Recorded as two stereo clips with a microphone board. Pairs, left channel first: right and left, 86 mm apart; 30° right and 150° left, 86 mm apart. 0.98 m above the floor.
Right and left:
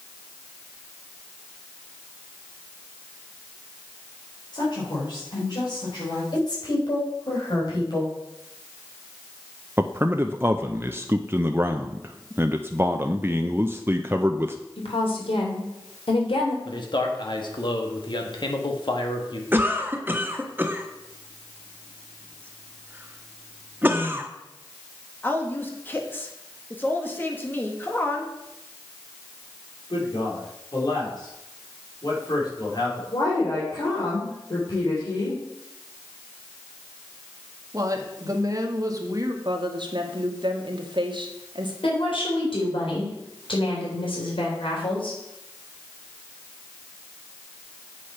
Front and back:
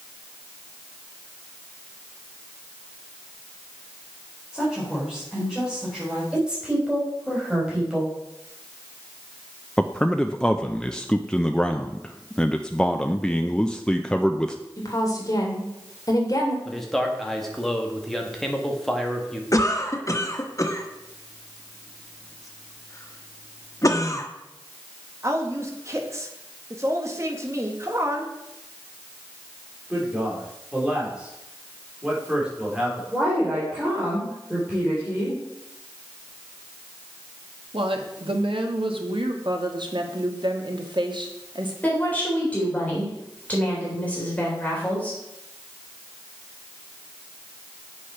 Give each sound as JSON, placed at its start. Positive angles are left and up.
{"t": 4.5, "sound": "a woman speaking", "azimuth_deg": -125, "distance_m": 5.0}
{"t": 6.3, "sound": "a woman speaking", "azimuth_deg": -130, "distance_m": 4.5}
{"t": 9.8, "sound": "a man speaking", "azimuth_deg": 45, "distance_m": 0.5}
{"t": 14.8, "sound": "a woman speaking", "azimuth_deg": -80, "distance_m": 3.0}
{"t": 16.6, "sound": "a man speaking", "azimuth_deg": -115, "distance_m": 1.8}
{"t": 19.5, "sound": "a cough", "azimuth_deg": 20, "distance_m": 1.2}
{"t": 25.2, "sound": "a woman speaking", "azimuth_deg": -155, "distance_m": 1.8}
{"t": 29.9, "sound": "a man speaking", "azimuth_deg": -130, "distance_m": 3.5}
{"t": 33.1, "sound": "a woman speaking", "azimuth_deg": -130, "distance_m": 3.0}
{"t": 37.7, "sound": "a woman speaking", "azimuth_deg": 140, "distance_m": 1.7}
{"t": 39.5, "sound": "a woman speaking", "azimuth_deg": 120, "distance_m": 1.6}
{"t": 41.8, "sound": "a woman speaking", "azimuth_deg": -105, "distance_m": 4.0}